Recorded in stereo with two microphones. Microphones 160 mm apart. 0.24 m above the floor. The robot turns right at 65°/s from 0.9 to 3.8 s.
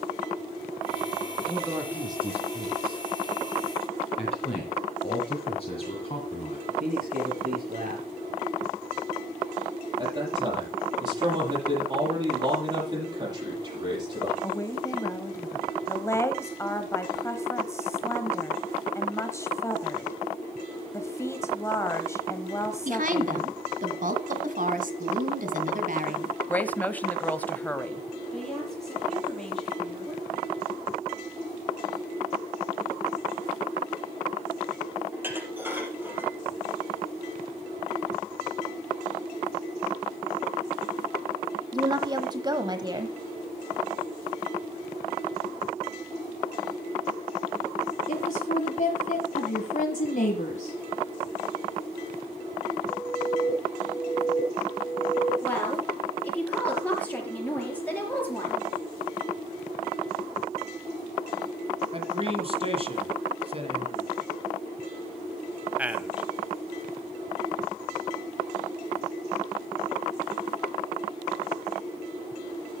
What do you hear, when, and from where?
1.5 s a man speaking: 165° left, 4.5 m; by 3.0 s 95° right, 4.5 m
4.2 s a man speaking: 40° left (ahead or behind), 3 m
6.7 s a man speaking: 60° right (ahead or behind), 4 m
10.0 s a man speaking: 25° right (ahead or behind), 7.5 m
14.4 s a woman speaking: 20° left (ahead or behind), 1.0 m
15.9 s a woman speaking: 15° left (ahead or behind), 1.4 m
22.9 s a woman speaking: 55° right (ahead or behind), 2 m
26.5 s a woman speaking: 10° left (ahead or behind), 1.1 m
28.3 s a woman speaking: 5° left (ahead or behind), 7.5 m
35.1 s dishes clattering: 15° right (ahead or behind), 4.5 m
41.7 s a woman speaking: 25° right (ahead or behind), 1.0 m
48.1 s a woman speaking: 50° left (ahead or behind), 1.6 m
52.9 s an alarm: 40° right (ahead or behind), 5 m
55.4 s a woman speaking: 10° left (ahead or behind), 5.5 m
61.9 s a man speaking: 35° right (ahead or behind), 2 m
65.8 s a man speaking: 10° right (ahead or behind), 1.1 m